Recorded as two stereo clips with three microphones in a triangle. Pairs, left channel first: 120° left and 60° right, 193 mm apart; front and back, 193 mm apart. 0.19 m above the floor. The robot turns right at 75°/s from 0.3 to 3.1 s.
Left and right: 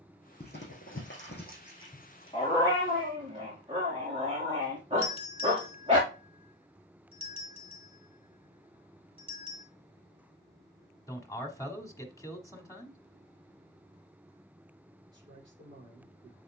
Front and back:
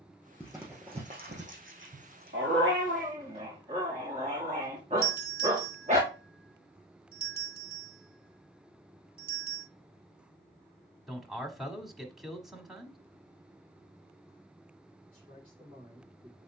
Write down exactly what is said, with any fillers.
Don't our fellows get killed sometimes? Strikes the mind.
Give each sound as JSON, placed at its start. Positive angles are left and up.
{"t": 0.4, "sound": "crumpling", "azimuth_deg": 75, "distance_m": 3.5}
{"t": 2.3, "sound": "a dog barking", "azimuth_deg": 175, "distance_m": 4.5}
{"t": 5.0, "sound": "a doorbell", "azimuth_deg": 165, "distance_m": 3.5}
{"t": 11.1, "sound": "a man speaking", "azimuth_deg": 95, "distance_m": 1.3}
{"t": 15.1, "sound": "a man speaking", "azimuth_deg": -120, "distance_m": 5.5}